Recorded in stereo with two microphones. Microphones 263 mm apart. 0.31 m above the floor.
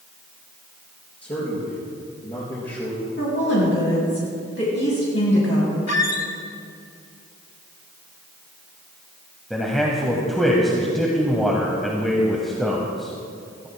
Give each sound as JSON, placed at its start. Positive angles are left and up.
{"t": 1.2, "sound": "a man speaking", "side_deg": 25, "distance_m": 3.5}
{"t": 3.2, "sound": "a woman speaking", "side_deg": 55, "distance_m": 2.0}
{"t": 5.9, "sound": "a squeak", "side_deg": 70, "distance_m": 1.2}
{"t": 9.5, "sound": "a man speaking", "side_deg": 0, "distance_m": 1.3}